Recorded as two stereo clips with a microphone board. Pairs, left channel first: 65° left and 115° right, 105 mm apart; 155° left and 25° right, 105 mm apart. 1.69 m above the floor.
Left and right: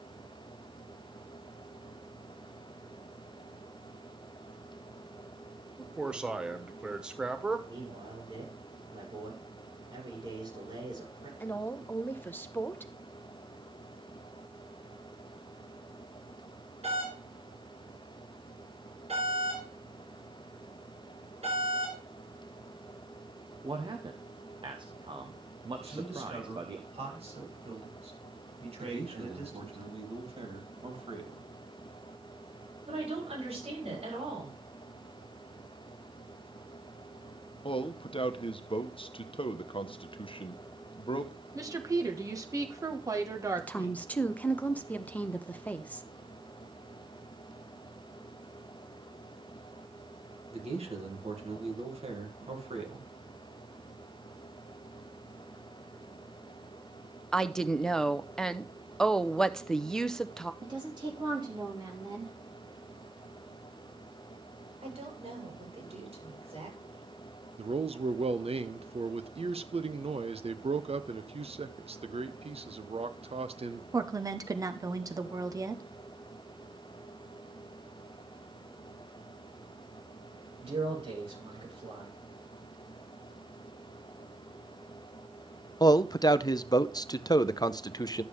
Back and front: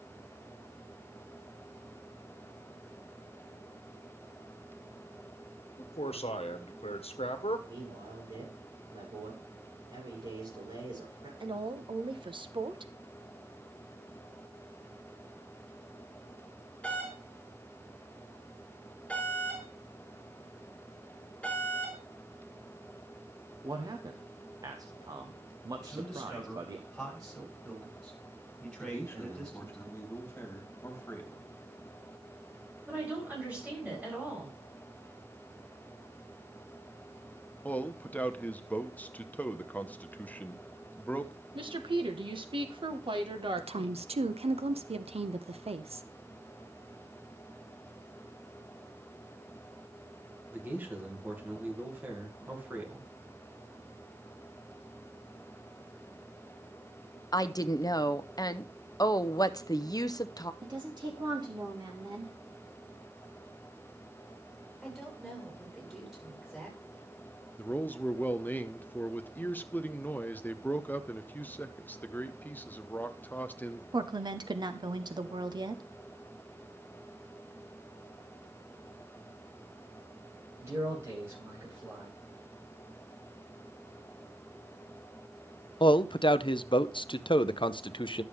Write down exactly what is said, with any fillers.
Of course I am, declared Scrapper. Meanwhile, Dick, my boy, every day's delay is a threat. And all only for sport? What happened? Asked Tom, much surprised by the high silk goods. You trade for this mortality little fair or free. But I don't understand it at all. Hull put out his boats to tow the Constitution. Broke. Mister Peter, do you speak for white or dark? Times two. Can a glimpse be obtained of the face? The geisha, unfortunately, little fair or frail. I didn't know, and oh, what's the use of talking? It doesn't take long to know a man then. I don't know what they do to him exactly. The rolls were well named, for with ear-splitting noise they broke up in a few seconds, the great pieces of rock tossed in. Poor Clement could not go into the world yet. Dear old days when I could fly. Hull put out his boats to tow the Constitution.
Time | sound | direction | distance
5.8 | a man speaking | 165° left | 1.2 m
7.7 | a man speaking | 70° right | 7 m
11.4 | a woman speaking | straight ahead | 0.9 m
16.8 | a doorbell | 125° right | 5.5 m
23.6 | a man speaking | 75° right | 0.9 m
25.8 | a man speaking | 115° right | 6.5 m
28.8 | a man speaking | 135° right | 2.5 m
32.9 | a woman speaking | 100° right | 8 m
37.6 | a man speaking | 85° left | 0.9 m
41.5 | a woman speaking | 55° right | 1.3 m
43.6 | a woman speaking | 10° right | 0.8 m
50.5 | a man speaking | 95° right | 2 m
57.3 | a woman speaking | 150° left | 0.6 m
60.6 | a woman speaking | 65° right | 3 m
64.8 | a woman speaking | 110° right | 7 m
67.6 | a man speaking | 130° right | 0.7 m
73.9 | a woman speaking | 60° right | 0.7 m
80.6 | a man speaking | 85° right | 8.5 m
85.8 | a man speaking | 120° left | 0.5 m